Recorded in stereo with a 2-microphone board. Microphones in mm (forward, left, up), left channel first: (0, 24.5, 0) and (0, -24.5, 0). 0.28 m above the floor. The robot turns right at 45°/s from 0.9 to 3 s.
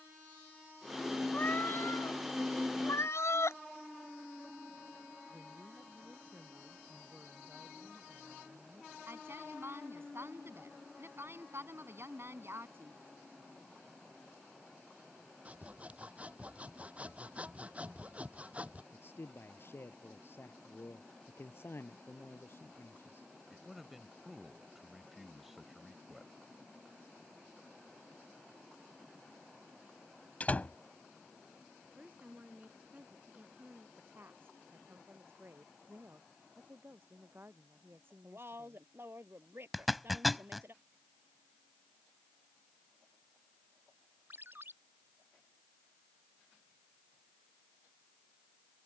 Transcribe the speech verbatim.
I tell you, man, your son's the best. And a fine fathom of a young man, you are too. It's stood by a shed full of sacked wool, a consignment for more of the shoemakers. It would have been cruel to refuse such a request. First, I want to make a present to Aunt Hannah for Cass. I come from his grave, veiled, like a ghost in the garden that he had seen yesterday. The walls and floors were brick or stones to mix it up.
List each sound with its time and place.
1.3 s a cat meowing: 35° left; by 3.6 s 110° left
5.3 s a woman speaking: 40° right (ahead or behind)
9.1 s a woman speaking: 55° right (ahead or behind)
15.4 s sawing: 25° right (ahead or behind)
18.9 s a man speaking: 50° left (ahead or behind)
23.5 s a man speaking: 5° right (ahead or behind)
30.4 s a door slam: 30° left (ahead or behind)
32.0 s a woman speaking: 30° right (ahead or behind)
34.0 s a woman speaking: 50° right (ahead or behind)
38.2 s a woman speaking: 55° right (ahead or behind)
39.7 s a zipper: centre (ahead or behind)
44.3 s a ringtone: 45° right (ahead or behind)